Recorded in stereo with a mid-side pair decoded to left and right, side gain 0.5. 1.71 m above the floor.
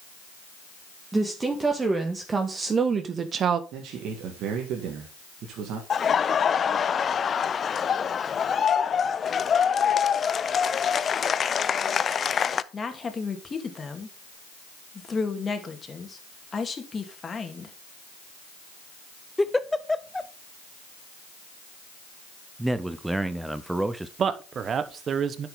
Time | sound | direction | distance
1.1 | a woman speaking | 20° right | 2 m
3.7 | a man speaking | 70° right | 1.8 m
5.9 | laughter | 40° left | 0.6 m
12.7 | a woman speaking | 35° left | 1.9 m
19.4 | a giggle | 10° left | 0.7 m
22.6 | a man speaking | 10° right | 0.7 m
24.2 | a man speaking | 45° right | 1.1 m